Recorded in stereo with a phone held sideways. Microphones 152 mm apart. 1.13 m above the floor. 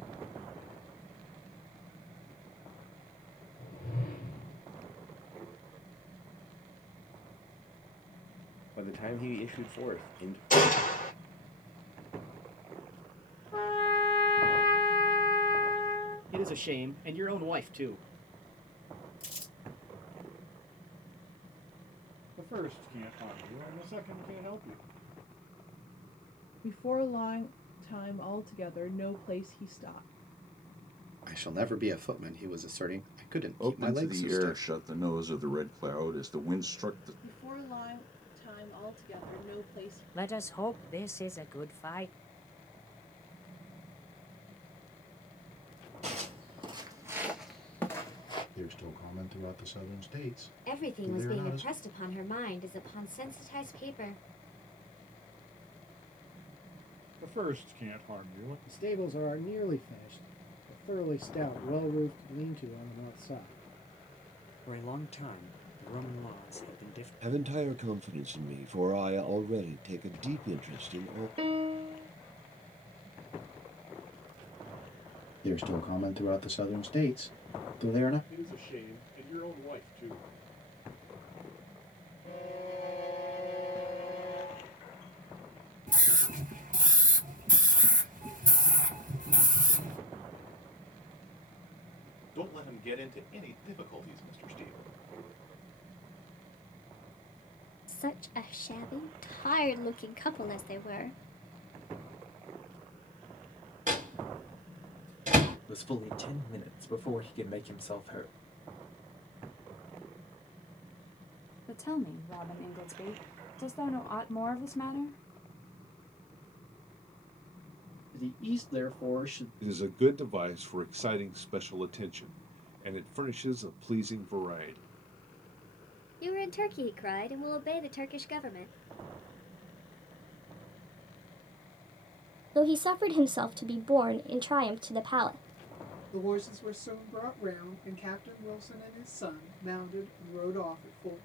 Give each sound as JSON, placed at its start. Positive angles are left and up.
{"t": 3.6, "sound": "a whoosh", "side_deg": 65, "distance_m": 1.7}
{"t": 8.8, "sound": "a man speaking", "side_deg": 60, "distance_m": 0.8}
{"t": 10.5, "sound": "a gunshot", "side_deg": 55, "distance_m": 2.0}
{"t": 13.5, "sound": "a trumpet", "side_deg": 30, "distance_m": 1.4}
{"t": 16.3, "sound": "a man speaking", "side_deg": -65, "distance_m": 0.8}
{"t": 19.2, "sound": "crumpling", "side_deg": 40, "distance_m": 2.5}
{"t": 22.4, "sound": "a man speaking", "side_deg": -60, "distance_m": 1.1}
{"t": 26.6, "sound": "a woman speaking", "side_deg": 65, "distance_m": 0.5}
{"t": 31.3, "sound": "a man speaking", "side_deg": -70, "distance_m": 0.9}
{"t": 33.6, "sound": "a man speaking", "side_deg": -25, "distance_m": 0.9}
{"t": 37.2, "sound": "a woman speaking", "side_deg": 80, "distance_m": 2.5}
{"t": 40.1, "sound": "a man speaking", "side_deg": 15, "distance_m": 0.5}
{"t": 46.0, "sound": "footsteps", "side_deg": -45, "distance_m": 1.6}
{"t": 48.5, "sound": "a man speaking", "side_deg": 50, "distance_m": 2.5}
{"t": 50.7, "sound": "a woman speaking", "side_deg": 60, "distance_m": 1.4}
{"t": 57.2, "sound": "a man speaking", "side_deg": -55, "distance_m": 1.0}
{"t": 58.7, "sound": "a man speaking", "side_deg": 65, "distance_m": 0.7}
{"t": 64.7, "sound": "a man speaking", "side_deg": 45, "distance_m": 0.8}
{"t": 67.2, "sound": "a man speaking", "side_deg": -50, "distance_m": 0.6}
{"t": 71.4, "sound": "a piano", "side_deg": -35, "distance_m": 0.9}
{"t": 75.4, "sound": "a man speaking", "side_deg": 40, "distance_m": 1.5}
{"t": 78.3, "sound": "a man speaking", "side_deg": 65, "distance_m": 1.5}
{"t": 82.2, "sound": "a violin", "side_deg": 45, "distance_m": 1.9}
{"t": 85.9, "sound": "a scream", "side_deg": -60, "distance_m": 1.5}
{"t": 92.3, "sound": "a man speaking", "side_deg": 50, "distance_m": 2.0}
{"t": 97.9, "sound": "a woman speaking", "side_deg": 65, "distance_m": 0.7}
{"t": 103.9, "sound": "a microwave", "side_deg": -55, "distance_m": 1.4}
{"t": 105.7, "sound": "a man speaking", "side_deg": 40, "distance_m": 1.6}
{"t": 111.7, "sound": "a woman speaking", "side_deg": 20, "distance_m": 1.2}
{"t": 118.1, "sound": "a man speaking", "side_deg": 45, "distance_m": 1.4}
{"t": 119.6, "sound": "a man speaking", "side_deg": -45, "distance_m": 0.7}
{"t": 126.2, "sound": "a woman speaking", "side_deg": 85, "distance_m": 0.7}
{"t": 132.6, "sound": "a woman speaking", "side_deg": -30, "distance_m": 0.5}
{"t": 136.1, "sound": "a woman speaking", "side_deg": 40, "distance_m": 1.9}